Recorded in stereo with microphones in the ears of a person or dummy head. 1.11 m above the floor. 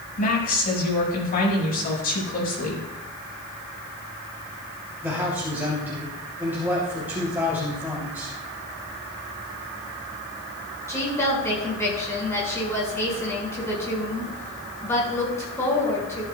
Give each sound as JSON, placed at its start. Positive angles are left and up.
{"t": 0.2, "sound": "a woman speaking", "side_deg": 50, "distance_m": 6.0}
{"t": 5.0, "sound": "a man speaking", "side_deg": -5, "distance_m": 3.0}
{"t": 10.9, "sound": "a woman speaking", "side_deg": 15, "distance_m": 6.0}